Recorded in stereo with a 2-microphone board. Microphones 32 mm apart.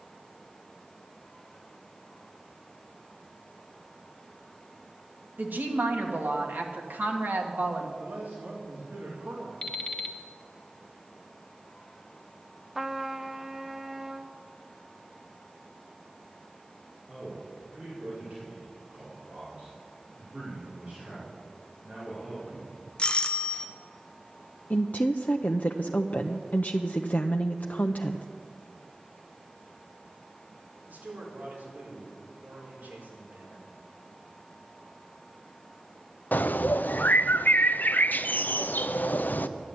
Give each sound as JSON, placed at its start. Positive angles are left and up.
{"t": 5.4, "sound": "a woman speaking", "side_deg": -85, "distance_m": 2.0}
{"t": 8.0, "sound": "a man speaking", "side_deg": -75, "distance_m": 3.0}
{"t": 9.6, "sound": "an alarm clock", "side_deg": 25, "distance_m": 1.1}
{"t": 12.8, "sound": "a trumpet", "side_deg": -10, "distance_m": 0.6}
{"t": 17.1, "sound": "a man speaking", "side_deg": -40, "distance_m": 5.0}
{"t": 23.0, "sound": "a doorbell", "side_deg": 30, "distance_m": 0.9}
{"t": 24.7, "sound": "a woman speaking", "side_deg": 55, "distance_m": 0.6}
{"t": 30.9, "sound": "a man speaking", "side_deg": -65, "distance_m": 4.5}
{"t": 36.3, "sound": "a bird", "side_deg": 75, "distance_m": 0.5}